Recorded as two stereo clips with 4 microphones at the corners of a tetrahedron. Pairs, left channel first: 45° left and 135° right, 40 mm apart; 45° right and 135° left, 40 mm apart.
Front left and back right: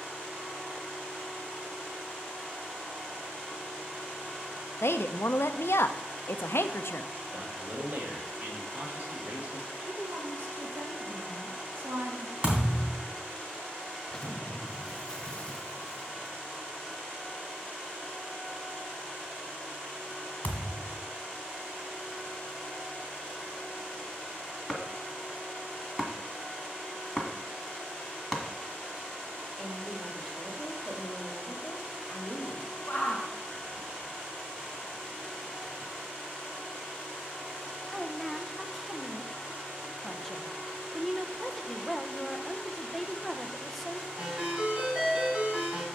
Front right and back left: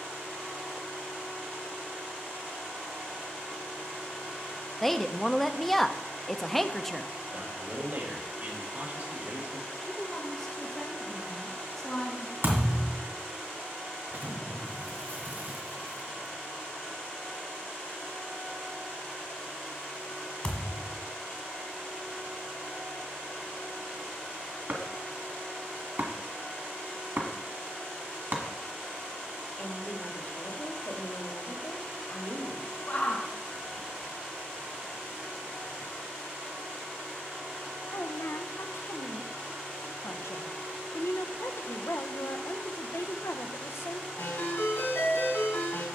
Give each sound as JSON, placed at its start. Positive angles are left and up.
{"t": 4.8, "sound": "a woman speaking", "azimuth_deg": 40, "distance_m": 0.5}
{"t": 7.3, "sound": "a man speaking", "azimuth_deg": -175, "distance_m": 2.5}
{"t": 9.8, "sound": "a woman speaking", "azimuth_deg": -120, "distance_m": 1.6}
{"t": 12.4, "sound": "a thud", "azimuth_deg": 160, "distance_m": 3.0}
{"t": 14.1, "sound": "an explosion", "azimuth_deg": 115, "distance_m": 0.8}
{"t": 20.4, "sound": "a thud", "azimuth_deg": 10, "distance_m": 1.5}
{"t": 24.7, "sound": "chopping", "azimuth_deg": 140, "distance_m": 1.6}
{"t": 29.6, "sound": "a woman speaking", "azimuth_deg": -35, "distance_m": 2.5}
{"t": 32.9, "sound": "a shout", "azimuth_deg": -10, "distance_m": 0.9}
{"t": 37.9, "sound": "a woman speaking", "azimuth_deg": -40, "distance_m": 0.8}
{"t": 44.2, "sound": "a ringtone", "azimuth_deg": -60, "distance_m": 4.5}